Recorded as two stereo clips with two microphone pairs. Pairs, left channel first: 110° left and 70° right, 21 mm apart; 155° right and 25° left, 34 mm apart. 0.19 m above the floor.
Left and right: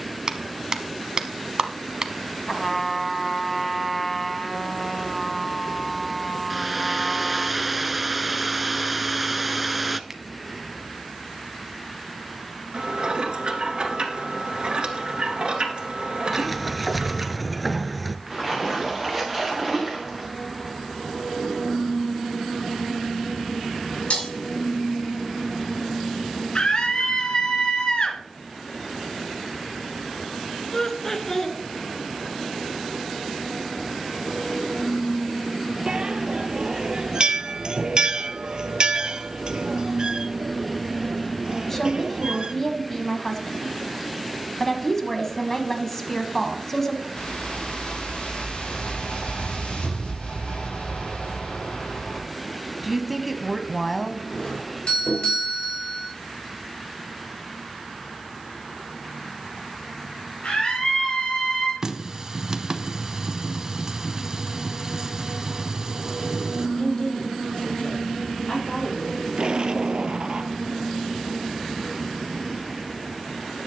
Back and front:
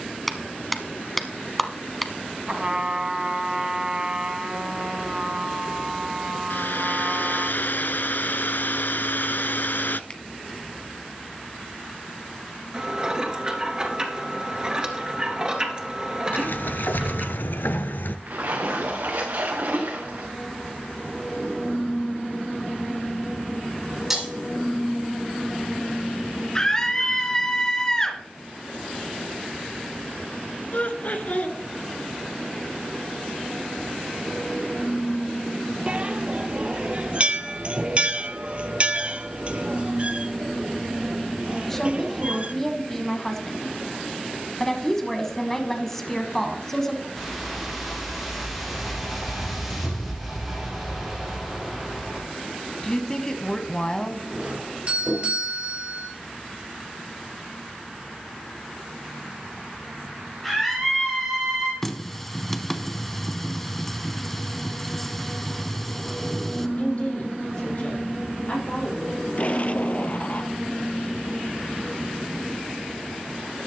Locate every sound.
0.3 s a clap: 75° right, 1.0 m
2.5 s a trumpet: 45° left, 1.1 m
6.5 s a hair dryer: 155° right, 0.5 m
10.1 s a finger snap: 130° right, 1.0 m
12.7 s dishes clattering: 40° right, 2 m
16.3 s a sliding door: 160° right, 0.6 m
18.3 s a splash: 20° left, 3 m
24.1 s breaking glass: 105° left, 7 m
26.6 s a scream: 140° left, 2 m
30.7 s laughter: 175° left, 2 m
35.9 s a bell: 30° right, 0.6 m
41.7 s a woman speaking: 150° left, 1.3 m
47.2 s a whoosh: 115° left, 6 m
52.8 s a woman speaking: 155° right, 1.1 m
54.3 s a doorbell: 80° left, 4.5 m
60.4 s a scream: 120° left, 5 m
61.8 s a running tap: 85° right, 0.8 m
66.8 s a woman speaking: 160° left, 5.5 m
69.4 s an explosion: 115° right, 1.0 m